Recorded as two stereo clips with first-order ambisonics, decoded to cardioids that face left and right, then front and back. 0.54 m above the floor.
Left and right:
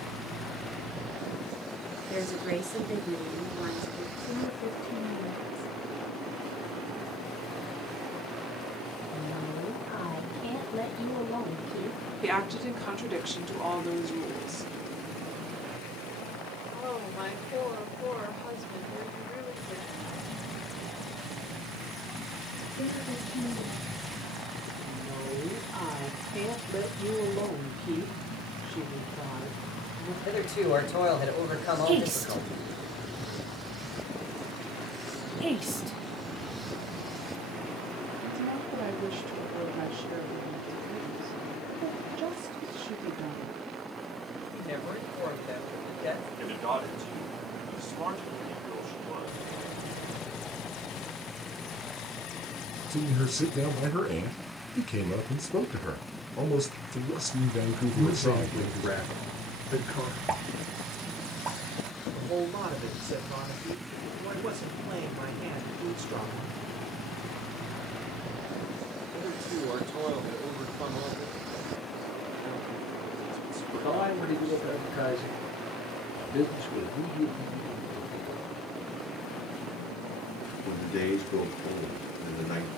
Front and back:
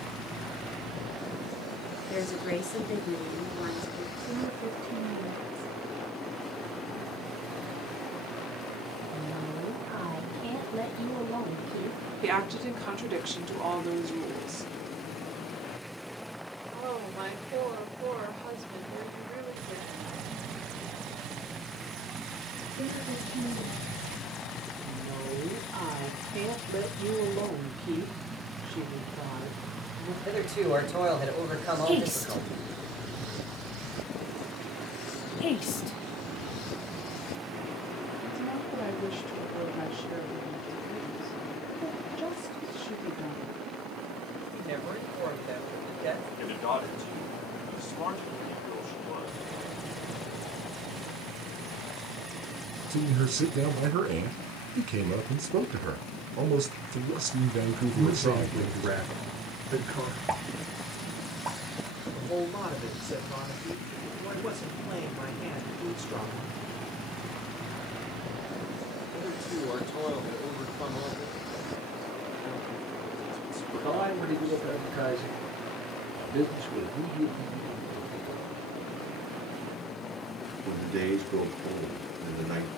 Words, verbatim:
There's a grace of dignity in one's fifteen or fifteen minutes. No, I can't let you alone, Keith. He acted in contradiction to all those rules. Oh, my poor, poor husband, were you really dead? No, I can't let you alone, Keith, she replied. Hitherto our toil had overcome all Haste. difficulty. Haste. It's not that I wish to avoid my share of the duties, but justice should be done. He never informed them of the death. And a daughter too. A smart little girl she was. Seeing her sit down by her aunt, he came up and spoke to her, almost thrusting Vancouver aside with wrath. The car. A whole lot of it, said Montague. One wasn't playing my hand at bootstrap. Hitherto our toil had overcome all difficulties. But I, when he was up advertising, business was immediately moving. When the days grow cold and the night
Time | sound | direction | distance
2.1 | a woman speaking | 15° right | 0.9 m
4.2 | a woman speaking | 140° left | 3.5 m
9.1 | a woman speaking | 125° left | 4.5 m
12.2 | a woman speaking | straight behind | 1.0 m
16.7 | a woman speaking | 140° left | 2 m
22.7 | a woman speaking | 140° left | 3.5 m
24.8 | a woman speaking | 175° right | 1.1 m
30.2 | a man speaking | 100° left | 2.5 m
31.9 | a woman speaking | 75° right | 1.3 m
35.4 | a woman speaking | 10° right | 0.7 m
38.2 | a woman speaking | 105° right | 1.1 m
44.5 | a woman speaking | 140° left | 2 m
46.4 | a man speaking | 15° right | 2 m
52.9 | a man speaking | 170° left | 1.6 m
57.9 | a man speaking | 145° left | 3.5 m
60.3 | a pop | 135° right | 0.7 m
62.1 | a man speaking | 85° right | 1.2 m
69.1 | a man speaking | 50° right | 1.4 m
73.7 | a man speaking | 125° left | 3.5 m
80.7 | a man speaking | 135° left | 4.5 m